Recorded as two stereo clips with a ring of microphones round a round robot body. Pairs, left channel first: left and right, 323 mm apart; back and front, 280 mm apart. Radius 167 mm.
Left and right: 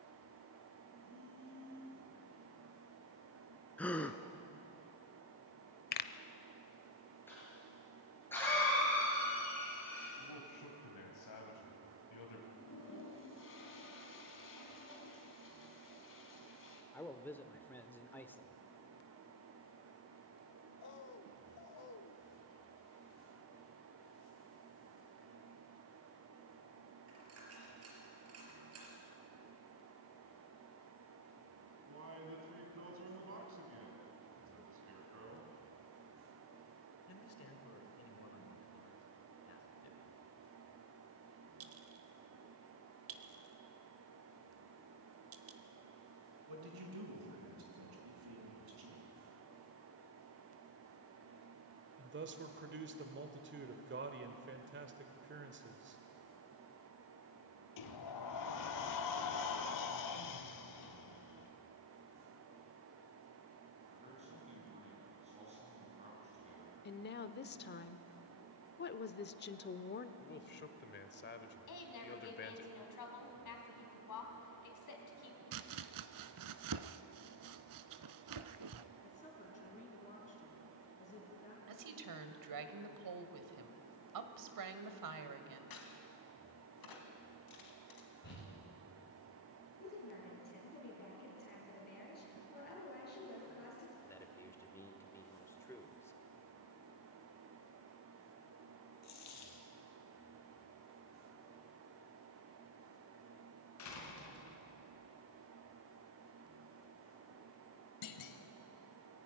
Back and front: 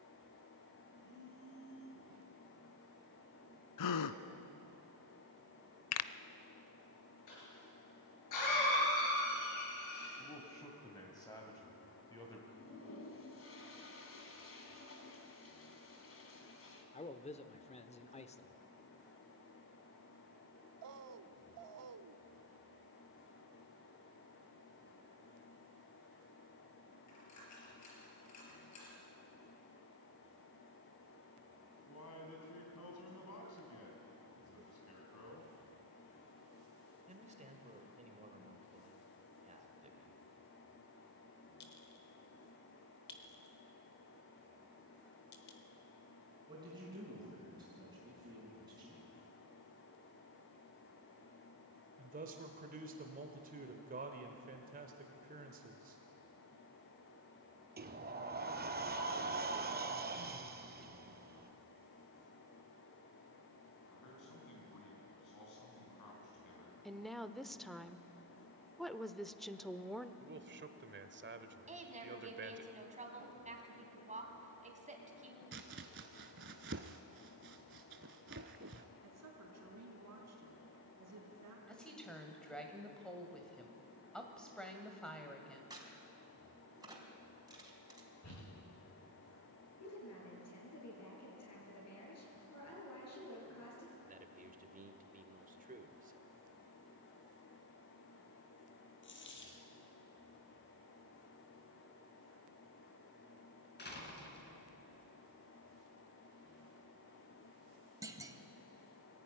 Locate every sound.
0.9 s a phone buzzing: 15° left, 6 m
3.8 s a gasp: 175° left, 0.9 m
5.9 s a pop: 150° left, 0.7 m
7.3 s a cough: 175° left, 7 m
10.2 s a man speaking: 105° left, 2 m
12.5 s a toilet flushing: 140° left, 3 m
16.9 s a man speaking: 165° left, 0.8 m
20.8 s a bird: 30° left, 0.7 m
27.1 s a dropped coin: 135° right, 4.5 m
31.9 s a man speaking: 140° right, 3 m
37.1 s a man speaking: 60° left, 2 m
41.6 s a clink: 130° right, 1.3 m
46.5 s a man speaking: 75° right, 5 m
52.0 s a man speaking: 50° right, 1.2 m
57.8 s a sliding door: 55° left, 1.7 m
63.9 s a man speaking: 160° right, 5 m
66.8 s a woman speaking: 90° left, 0.9 m
70.2 s a man speaking: 40° left, 1.3 m
71.7 s a woman speaking: 65° left, 3.5 m
75.5 s chopping: 60° right, 0.7 m
79.0 s a woman speaking: 20° left, 4.5 m
81.7 s a woman speaking: 95° right, 1.7 m
85.7 s a crack: 75° left, 4 m
88.2 s crumpling: 150° left, 8.5 m
89.8 s a woman speaking: 150° left, 8.5 m
94.0 s a man speaking: 15° left, 1.6 m
99.0 s a dropped coin: 130° left, 3.5 m
103.8 s a door slam: 130° left, 4 m
108.0 s a clunk: 75° left, 1.5 m